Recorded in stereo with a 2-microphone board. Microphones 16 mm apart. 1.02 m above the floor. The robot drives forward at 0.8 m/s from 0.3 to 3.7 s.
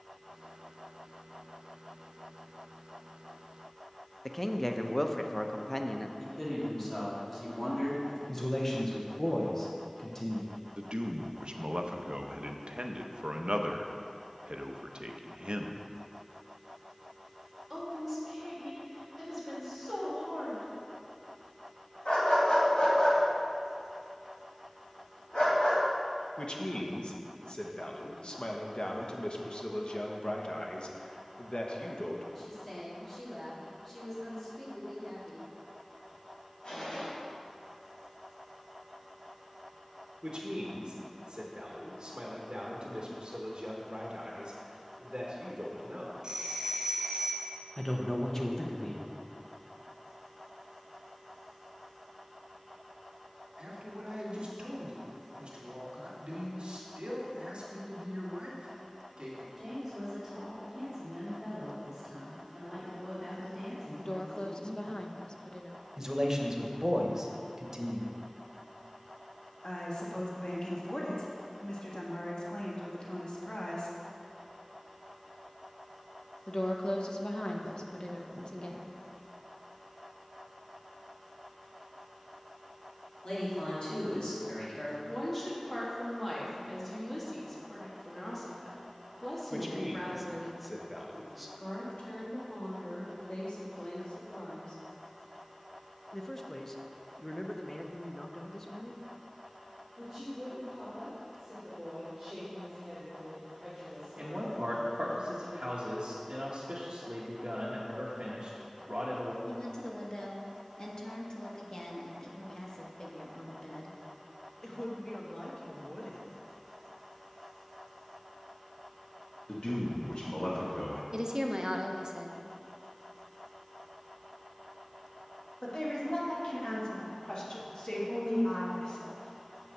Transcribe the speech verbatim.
The king gave him Wilfred for a companion. He pitied himself as he wondered if his relations with the boys would continue. The doom which Malefico had intended for another had overtaken him. Oh, Miss King, it has been so hard. Which means, said Baloo, smiling down into Miss Priscilla's young bright eyes, that you don't. She sang, she laughed, she was unspeakably happy. Which means, said Baloo, smiling down into Miss Priscilla's young bright eyes, that you don't know. I don't know what you want of me. After what I have just told you, Mister Walcott, do you still ask me to be your wife? Gaped. James was a tall, handsome young fellow at this time, and liked to go about the dancing Door floor closes singing. behind Miss Perdita. His relations with the boys continue. I suppose the man can afford it, Mister Dunbar exclaimed with a tone of surprise. The door closes behind Miss Perdita once again. Lady Fawn, too, was very careful. One should part from life as Ulysses parted from Nausicaa. Which Blessing and means, gratitude. said Baloo. Garth turned upon her a face of blank surprise. In the first place, you remember the man whom you knocked out this morning? But you wouldn't, Papa, said the boy, shaking his head with an incredulous In one smile. part, part visits of houses, inauspiciously begun and never finished, brought it over. He went to the window and turned to look again at the impassive figure on the bed. It wouldn't be unlike him, would it? The doom which Malefico. It is here, my Otto, he said. But there is none that can answer that question, save only I myself.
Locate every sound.
4.2 s a man speaking: 20° left (ahead or behind), 0.6 m
6.2 s a man speaking: 10° left (ahead or behind), 2.5 m
8.3 s a man speaking: 15° left (ahead or behind), 0.8 m
10.8 s a man speaking: 75° right (ahead or behind), 0.6 m
17.7 s a woman speaking: centre (ahead or behind), 3.5 m
22.1 s a dog barking: 80° left, 2.5 m
26.4 s a man speaking: 60° left (ahead or behind), 1.0 m
32.4 s a woman speaking: 10° left (ahead or behind), 3 m
36.6 s a gunshot: 85° left, 3.5 m
40.2 s a man speaking: 65° right (ahead or behind), 1.1 m
46.2 s a doorbell: 55° right (ahead or behind), 2.5 m
47.8 s a man speaking: 25° left (ahead or behind), 0.8 m
53.6 s a man speaking: 80° right, 2 m
59.6 s a woman speaking: 5° right (ahead or behind), 3 m
64.0 s a woman speaking: 50° left (ahead or behind), 0.6 m
66.0 s a man speaking: 30° right (ahead or behind), 1.0 m
69.6 s a woman speaking: 60° left (ahead or behind), 1.5 m
76.5 s a woman speaking: 55° left (ahead or behind), 0.9 m
83.2 s a man speaking: 55° left (ahead or behind), 3 m
85.1 s a woman speaking: 5° left (ahead or behind), 1.5 m
89.5 s a man speaking: centre (ahead or behind), 1.0 m
91.6 s a woman speaking: 80° left, 1.5 m
96.1 s a man speaking: 20° left (ahead or behind), 0.7 m
100.0 s a woman speaking: 5° left (ahead or behind), 2.5 m
104.2 s a man speaking: 70° right (ahead or behind), 1.2 m
109.5 s a woman speaking: 50° left (ahead or behind), 1.3 m
114.6 s a woman speaking: 35° left (ahead or behind), 1.4 m
119.5 s a man speaking: 70° left (ahead or behind), 1.0 m
121.1 s a woman speaking: 45° right (ahead or behind), 0.8 m
125.6 s a woman speaking: 45° left (ahead or behind), 2.0 m